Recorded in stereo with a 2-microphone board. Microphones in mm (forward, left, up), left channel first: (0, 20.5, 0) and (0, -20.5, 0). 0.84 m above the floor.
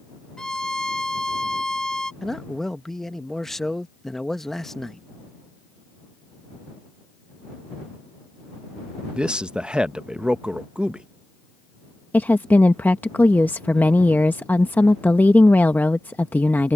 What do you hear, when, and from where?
0.4 s a violin: 20° left (ahead or behind)
2.2 s a man speaking: 10° left (ahead or behind)
9.1 s a man speaking: 25° right (ahead or behind)
12.1 s a woman speaking: 50° left (ahead or behind)